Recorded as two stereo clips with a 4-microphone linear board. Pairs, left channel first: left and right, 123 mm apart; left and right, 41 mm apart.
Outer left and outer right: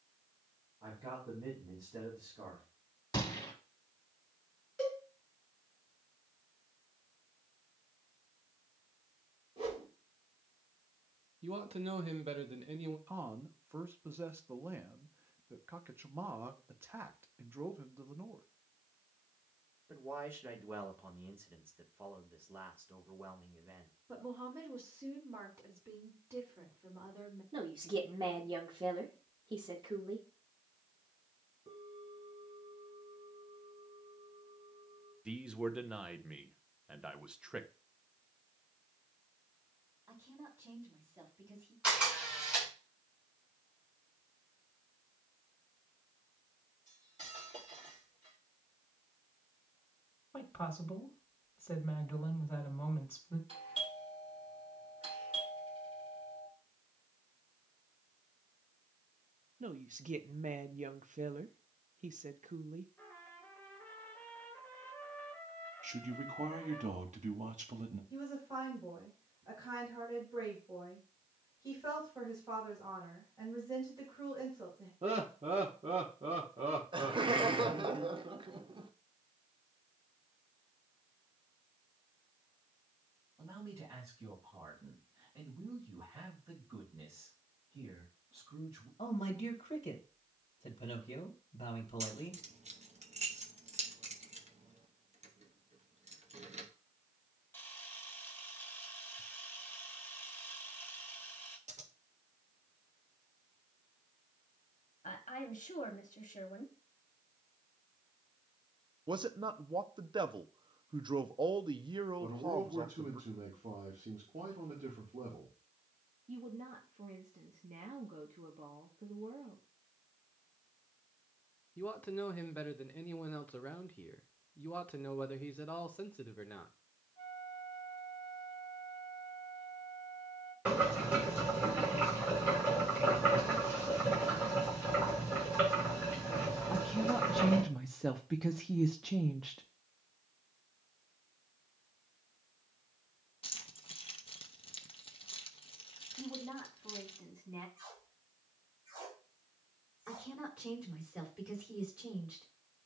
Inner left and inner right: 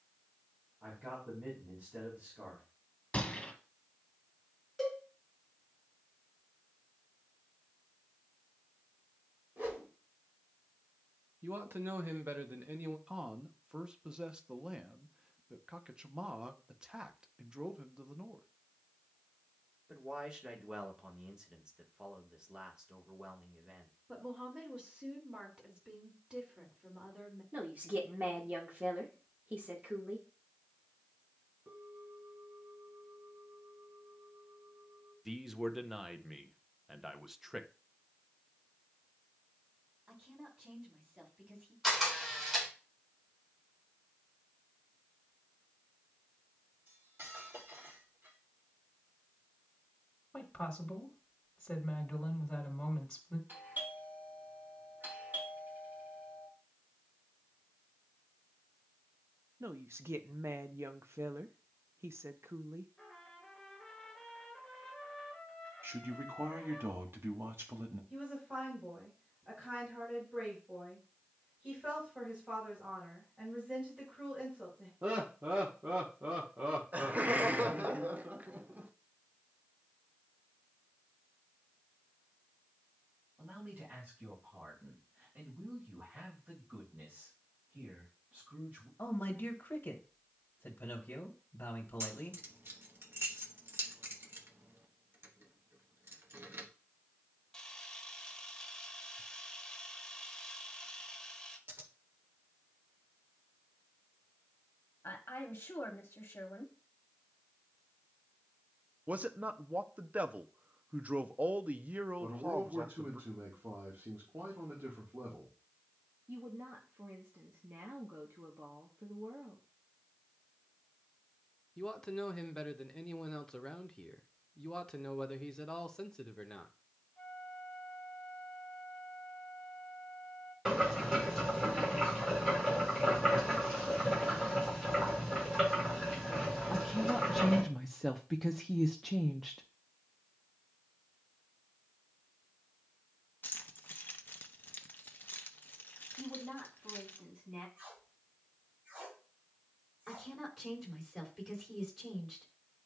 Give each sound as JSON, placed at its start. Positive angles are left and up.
{"t": 0.8, "sound": "a man speaking", "side_deg": -35, "distance_m": 3.5}
{"t": 3.1, "sound": "a gunshot", "side_deg": 30, "distance_m": 1.5}
{"t": 4.8, "sound": "a cowbell", "side_deg": 5, "distance_m": 4.0}
{"t": 9.6, "sound": "a whoosh", "side_deg": -50, "distance_m": 2.0}
{"t": 11.4, "sound": "a man speaking", "side_deg": -55, "distance_m": 0.8}
{"t": 13.1, "sound": "a man speaking", "side_deg": -20, "distance_m": 0.7}
{"t": 19.9, "sound": "a man speaking", "side_deg": -20, "distance_m": 1.4}
{"t": 24.1, "sound": "a woman speaking", "side_deg": -25, "distance_m": 2.5}
{"t": 27.5, "sound": "a woman speaking", "side_deg": -40, "distance_m": 1.6}
{"t": 31.6, "sound": "a bell", "side_deg": -45, "distance_m": 5.5}
{"t": 35.2, "sound": "a man speaking", "side_deg": -5, "distance_m": 0.6}
{"t": 40.1, "sound": "a woman speaking", "side_deg": -20, "distance_m": 3.5}
{"t": 41.8, "sound": "a camera shutter", "side_deg": -10, "distance_m": 4.0}
{"t": 46.9, "sound": "cutlery clinking", "side_deg": -70, "distance_m": 2.5}
{"t": 50.3, "sound": "a woman speaking", "side_deg": 15, "distance_m": 1.5}
{"t": 53.5, "sound": "a doorbell", "side_deg": -50, "distance_m": 4.0}
{"t": 59.6, "sound": "a woman speaking", "side_deg": -85, "distance_m": 0.6}
{"t": 63.0, "sound": "a trumpet", "side_deg": 10, "distance_m": 3.0}
{"t": 65.8, "sound": "a man speaking", "side_deg": -75, "distance_m": 1.3}
{"t": 68.1, "sound": "a woman speaking", "side_deg": -30, "distance_m": 4.5}
{"t": 75.0, "sound": "laughter", "side_deg": -55, "distance_m": 1.1}
{"t": 76.9, "sound": "laughter", "side_deg": -40, "distance_m": 0.7}
{"t": 83.4, "sound": "a man speaking", "side_deg": -30, "distance_m": 5.0}
{"t": 89.0, "sound": "a man speaking", "side_deg": 50, "distance_m": 1.3}
{"t": 92.0, "sound": "keys jangling", "side_deg": -65, "distance_m": 0.9}
{"t": 97.5, "sound": "a camera shutter", "side_deg": 15, "distance_m": 1.1}
{"t": 101.7, "sound": "scissors", "side_deg": -65, "distance_m": 1.0}
{"t": 105.0, "sound": "a woman speaking", "side_deg": 75, "distance_m": 1.0}
{"t": 109.1, "sound": "a man speaking", "side_deg": -40, "distance_m": 0.5}
{"t": 112.2, "sound": "a man speaking", "side_deg": -70, "distance_m": 1.5}
{"t": 116.3, "sound": "a woman speaking", "side_deg": -75, "distance_m": 1.0}
{"t": 121.8, "sound": "a man speaking", "side_deg": 15, "distance_m": 0.6}
{"t": 127.2, "sound": "a flute", "side_deg": 40, "distance_m": 0.8}
{"t": 130.7, "sound": "boiling", "side_deg": -15, "distance_m": 5.0}
{"t": 136.7, "sound": "a woman speaking", "side_deg": 0, "distance_m": 0.5}
{"t": 143.4, "sound": "keys jangling", "side_deg": 45, "distance_m": 0.6}
{"t": 146.2, "sound": "a woman speaking", "side_deg": -25, "distance_m": 3.0}
{"t": 147.8, "sound": "tape being pulled", "side_deg": -35, "distance_m": 4.5}
{"t": 150.1, "sound": "a woman speaking", "side_deg": -10, "distance_m": 3.0}